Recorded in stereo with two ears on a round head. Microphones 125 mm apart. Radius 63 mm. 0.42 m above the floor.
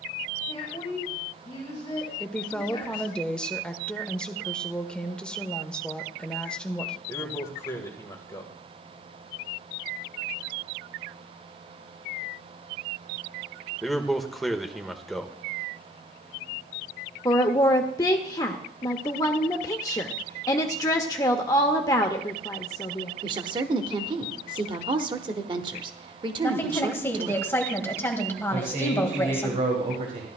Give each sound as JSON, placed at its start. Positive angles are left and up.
{"t": 0.5, "sound": "a woman speaking", "side_deg": 35, "distance_m": 3.5}
{"t": 2.2, "sound": "a woman speaking", "side_deg": 5, "distance_m": 1.1}
{"t": 7.1, "sound": "a man speaking", "side_deg": 25, "distance_m": 2.0}
{"t": 13.8, "sound": "a man speaking", "side_deg": 0, "distance_m": 1.0}
{"t": 17.2, "sound": "a woman speaking", "side_deg": 25, "distance_m": 0.8}
{"t": 23.2, "sound": "a woman speaking", "side_deg": -35, "distance_m": 1.0}
{"t": 26.4, "sound": "a woman speaking", "side_deg": 15, "distance_m": 1.8}
{"t": 28.5, "sound": "a man speaking", "side_deg": -60, "distance_m": 2.0}